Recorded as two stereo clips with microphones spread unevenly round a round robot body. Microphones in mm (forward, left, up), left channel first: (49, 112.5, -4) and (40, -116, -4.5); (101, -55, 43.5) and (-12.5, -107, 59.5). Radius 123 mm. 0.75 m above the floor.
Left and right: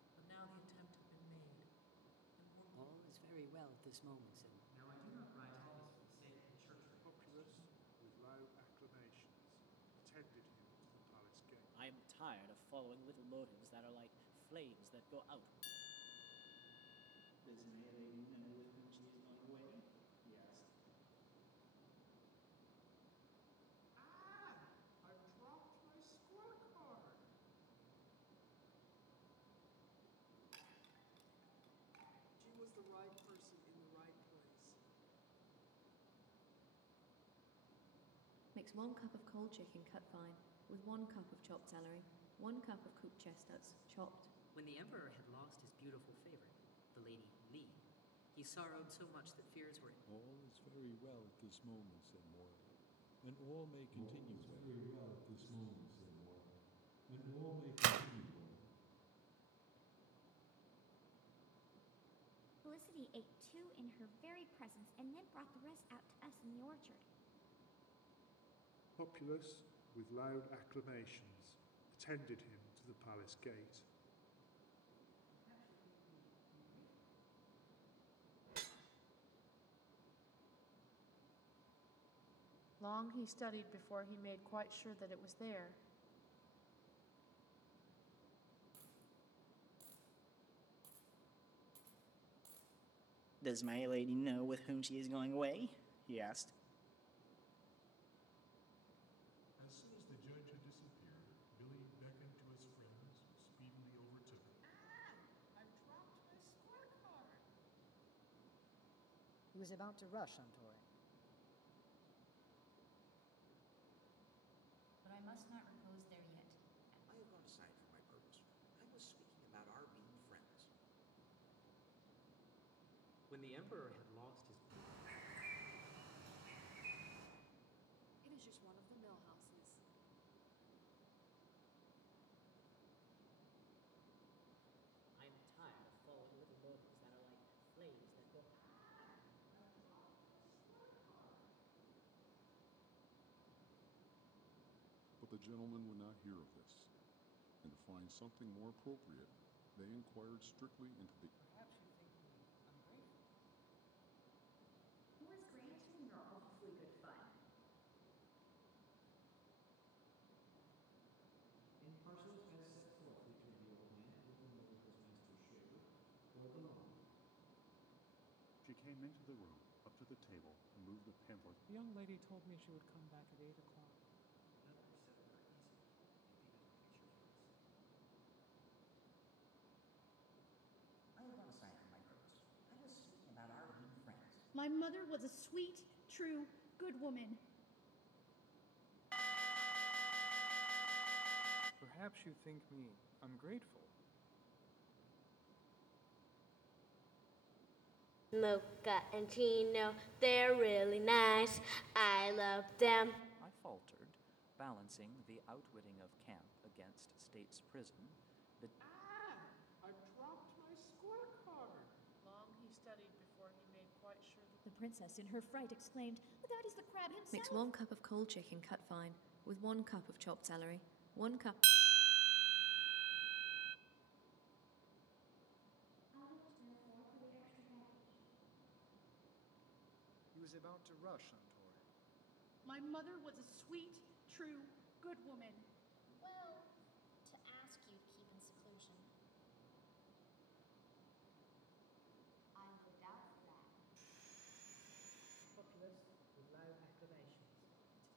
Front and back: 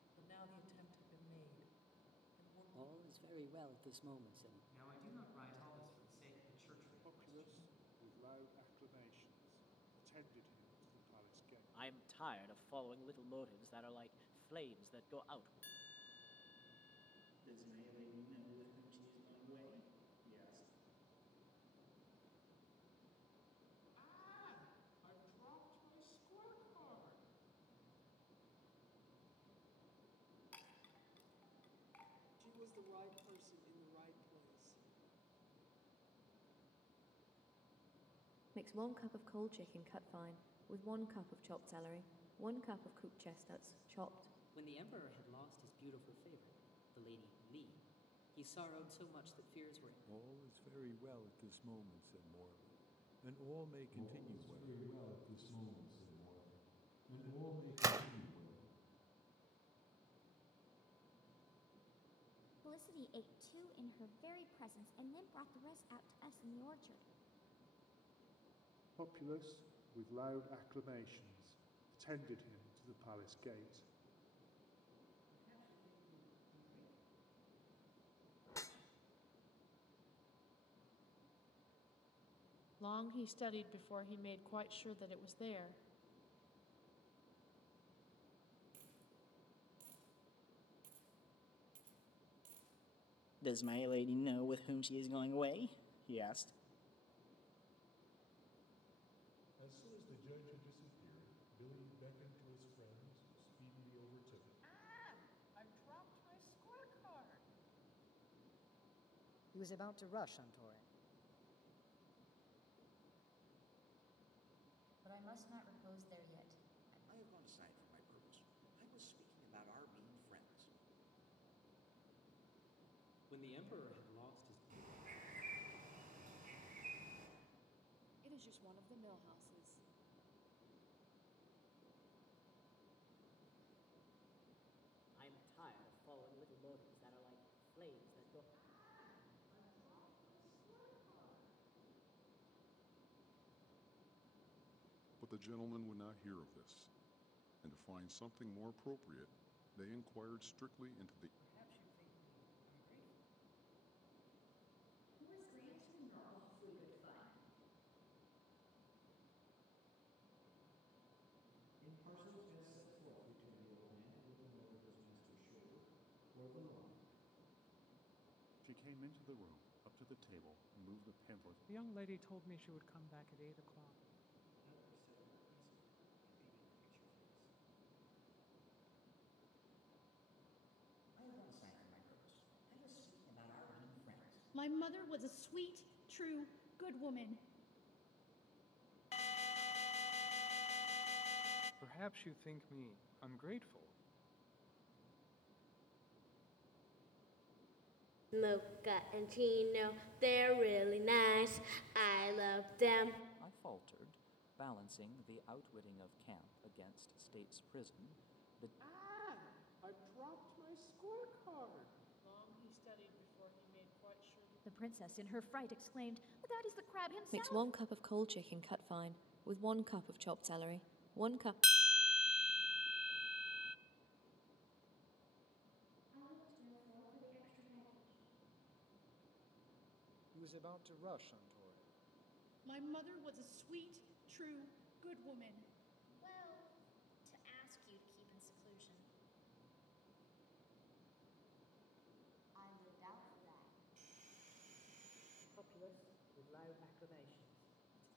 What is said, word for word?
But now the attempt had been made. All is very well at this moment, and now I do not write all this for the sake of the church. Populace, with loud acclamations, attended him to the palace gate. I am tired of following little motives that are like flames that go out. Does Mary know when she is on her way? He asked. Ah! I dropped my scorecard. She was the right person in the right place. Mix one cup of cold chicken cut fine with one cup of chopped celery, one cup of cooked chestnuts, chopped. When the Emperor had lost his beautiful favorite, the Lady Li, he sorrowed so much that fears were... All is very well at this moment, said Morley, and all may continue well. All is very well at this moment, said Morley, and all may continue well. Felicity ate two in her very presence and then brought the rest out to us in the orchard. Populace, with loud acclamations, attended him to the palace gate. Long he studied before he made quite sure that it was there. Does my lady know with whom she is going away? He asked. As soon as the judge had disappeared, Billy beckoned to his friends, who speedily overtook him. Ah! I've dropped my scorecard! He was about to rush on Torre. But I must not repose there yet. I have gone aside from my purpose. I was speaking about our being friends. When the Emperor had lost his... It is just one of the mill houses. I am tired of following little motives that are like flames that go... But the gentlemen would not hear of this, and to find something more appropriate, they inquired strictly into the... Perhaps you think me ungrateful. Who is granting your awfully good fun? In parcels as set forth between the old man and the lord of Mister Shaver, or below. She came into the room, up to the table, and moved the pamphlet. The young lady told me she would come back at eight o'clock. Aside from my purpose, I was speaking about our new friends. My mother was a sweet, true, good woman. Perhaps you think me ungrateful. Mocha and Chino, they're really nice. I love them. I faltered, balancing the outwitting of camp against State's prison. The I've dropped my scorecard. Long he studied before he made quite sure that... The princess, in her fright, exclaimed, that is the crab himself. Mix one cup of cold chicken cut fine with one cup of chopped celery, one cup... He was about to rush on Torre. My mother was a sweet, true, good woman. Well, to ask you to keep in seclusion. I lived out for that. Populace with loud acclamations.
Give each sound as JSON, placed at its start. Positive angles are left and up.
{"t": 0.2, "sound": "a woman speaking", "azimuth_deg": 60, "distance_m": 3.0}
{"t": 2.7, "sound": "a man speaking", "azimuth_deg": -105, "distance_m": 1.4}
{"t": 4.7, "sound": "a man speaking", "azimuth_deg": -65, "distance_m": 8.0}
{"t": 7.0, "sound": "a man speaking", "azimuth_deg": -125, "distance_m": 1.8}
{"t": 11.7, "sound": "a man speaking", "azimuth_deg": -50, "distance_m": 0.9}
{"t": 15.6, "sound": "a bell", "azimuth_deg": 95, "distance_m": 0.8}
{"t": 17.4, "sound": "a man speaking", "azimuth_deg": -165, "distance_m": 9.5}
{"t": 24.0, "sound": "a woman speaking", "azimuth_deg": -15, "distance_m": 8.5}
{"t": 30.5, "sound": "a chime", "azimuth_deg": -55, "distance_m": 6.0}
{"t": 32.4, "sound": "a woman speaking", "azimuth_deg": -130, "distance_m": 2.5}
{"t": 38.5, "sound": "a woman speaking", "azimuth_deg": -80, "distance_m": 1.3}
{"t": 44.5, "sound": "a man speaking", "azimuth_deg": 65, "distance_m": 1.8}
{"t": 50.1, "sound": "a man speaking", "azimuth_deg": 135, "distance_m": 0.7}
{"t": 53.9, "sound": "a man speaking", "azimuth_deg": -30, "distance_m": 5.5}
{"t": 57.8, "sound": "a gunshot", "azimuth_deg": -100, "distance_m": 0.8}
{"t": 62.6, "sound": "a woman speaking", "azimuth_deg": 5, "distance_m": 1.0}
{"t": 69.0, "sound": "a man speaking", "azimuth_deg": 140, "distance_m": 1.2}
{"t": 75.3, "sound": "a man speaking", "azimuth_deg": -145, "distance_m": 9.5}
{"t": 78.5, "sound": "a whoosh", "azimuth_deg": -40, "distance_m": 1.8}
{"t": 82.8, "sound": "a woman speaking", "azimuth_deg": 15, "distance_m": 1.1}
{"t": 88.7, "sound": "a dropped coin", "azimuth_deg": -170, "distance_m": 4.5}
{"t": 93.4, "sound": "a man speaking", "azimuth_deg": 0, "distance_m": 0.7}
{"t": 99.6, "sound": "a man speaking", "azimuth_deg": 85, "distance_m": 3.5}
{"t": 104.6, "sound": "a woman speaking", "azimuth_deg": -55, "distance_m": 5.0}
{"t": 109.5, "sound": "a man speaking", "azimuth_deg": 25, "distance_m": 0.6}
{"t": 115.0, "sound": "a woman speaking", "azimuth_deg": -95, "distance_m": 5.0}
{"t": 117.1, "sound": "a man speaking", "azimuth_deg": -150, "distance_m": 2.0}
{"t": 123.3, "sound": "a man speaking", "azimuth_deg": 0, "distance_m": 2.5}
{"t": 124.7, "sound": "a bird", "azimuth_deg": -145, "distance_m": 7.5}
{"t": 128.2, "sound": "a woman speaking", "azimuth_deg": -120, "distance_m": 1.8}
{"t": 135.1, "sound": "a man speaking", "azimuth_deg": -50, "distance_m": 2.5}
{"t": 138.5, "sound": "a woman speaking", "azimuth_deg": -90, "distance_m": 8.0}
{"t": 145.2, "sound": "a man speaking", "azimuth_deg": -55, "distance_m": 0.6}
{"t": 151.4, "sound": "a man speaking", "azimuth_deg": 15, "distance_m": 5.0}
{"t": 155.2, "sound": "a woman speaking", "azimuth_deg": 0, "distance_m": 9.0}
{"t": 161.8, "sound": "a man speaking", "azimuth_deg": -150, "distance_m": 6.0}
{"t": 168.6, "sound": "a man speaking", "azimuth_deg": 155, "distance_m": 0.9}
{"t": 171.7, "sound": "a woman speaking", "azimuth_deg": -40, "distance_m": 0.8}
{"t": 174.6, "sound": "a man speaking", "azimuth_deg": -150, "distance_m": 7.5}
{"t": 181.2, "sound": "a man speaking", "azimuth_deg": 10, "distance_m": 5.5}
{"t": 184.5, "sound": "a woman speaking", "azimuth_deg": 30, "distance_m": 0.9}
{"t": 189.1, "sound": "an alarm", "azimuth_deg": 5, "distance_m": 0.8}
{"t": 191.8, "sound": "a man speaking", "azimuth_deg": -25, "distance_m": 0.7}
{"t": 198.3, "sound": "singing", "azimuth_deg": 175, "distance_m": 0.6}
{"t": 203.4, "sound": "a man speaking", "azimuth_deg": 0, "distance_m": 0.7}
{"t": 208.8, "sound": "a woman speaking", "azimuth_deg": -100, "distance_m": 2.0}
{"t": 212.2, "sound": "a woman speaking", "azimuth_deg": 0, "distance_m": 3.0}
{"t": 214.7, "sound": "a woman speaking", "azimuth_deg": 80, "distance_m": 1.1}
{"t": 217.3, "sound": "a woman speaking", "azimuth_deg": -120, "distance_m": 0.7}
{"t": 221.6, "sound": "a bell", "azimuth_deg": -70, "distance_m": 0.6}
{"t": 226.1, "sound": "a woman speaking", "azimuth_deg": -150, "distance_m": 9.0}
{"t": 230.3, "sound": "a man speaking", "azimuth_deg": -115, "distance_m": 0.9}
{"t": 232.7, "sound": "a woman speaking", "azimuth_deg": -175, "distance_m": 1.7}
{"t": 236.1, "sound": "a woman speaking", "azimuth_deg": 20, "distance_m": 4.0}
{"t": 242.6, "sound": "a woman speaking", "azimuth_deg": -90, "distance_m": 7.0}
{"t": 244.0, "sound": "sawing", "azimuth_deg": -140, "distance_m": 5.0}
{"t": 245.6, "sound": "a man speaking", "azimuth_deg": -50, "distance_m": 3.0}